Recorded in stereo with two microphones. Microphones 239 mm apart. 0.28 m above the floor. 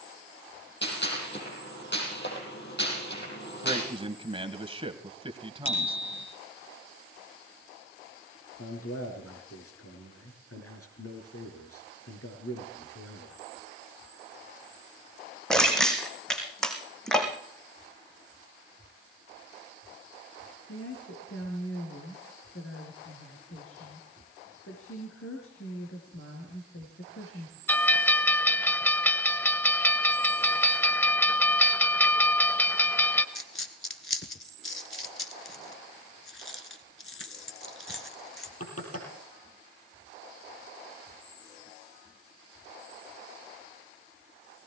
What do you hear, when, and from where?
0.8 s a gunshot: 50° left (ahead or behind), 6 m
3.6 s a man speaking: 25° right (ahead or behind), 1.6 m
5.7 s a bicycle bell: 25° left (ahead or behind), 4.5 m
8.6 s a man speaking: 75° left (ahead or behind), 5 m
15.5 s crushing: 5° left (ahead or behind), 3.5 m
20.7 s a woman speaking: 65° left (ahead or behind), 4.5 m
27.7 s a bell: 10° left (ahead or behind), 0.7 m
33.4 s a dropped coin: 60° left (ahead or behind), 1.1 m
38.6 s knocking: 80° left, 5 m